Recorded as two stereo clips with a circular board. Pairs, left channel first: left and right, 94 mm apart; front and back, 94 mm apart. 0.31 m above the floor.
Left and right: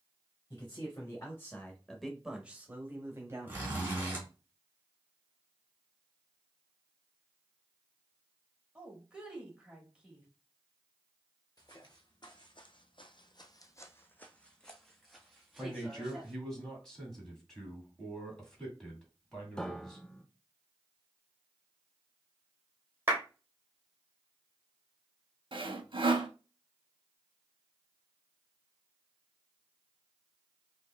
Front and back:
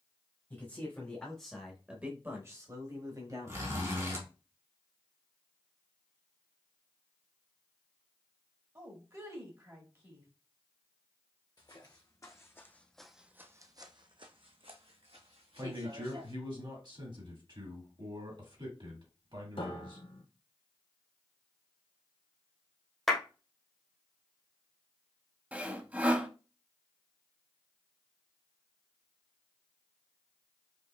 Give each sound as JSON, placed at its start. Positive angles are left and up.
{"t": 0.5, "sound": "a man speaking", "azimuth_deg": 55, "distance_m": 1.3}
{"t": 3.5, "sound": "a zipper", "azimuth_deg": -145, "distance_m": 1.7}
{"t": 8.8, "sound": "a woman speaking", "azimuth_deg": -160, "distance_m": 1.3}
{"t": 11.6, "sound": "footsteps", "azimuth_deg": 45, "distance_m": 1.0}
{"t": 15.6, "sound": "a man speaking", "azimuth_deg": 175, "distance_m": 1.8}
{"t": 19.6, "sound": "a piano", "azimuth_deg": 10, "distance_m": 0.5}
{"t": 23.1, "sound": "a clap", "azimuth_deg": -80, "distance_m": 1.3}
{"t": 25.5, "sound": "sawing", "azimuth_deg": -105, "distance_m": 0.6}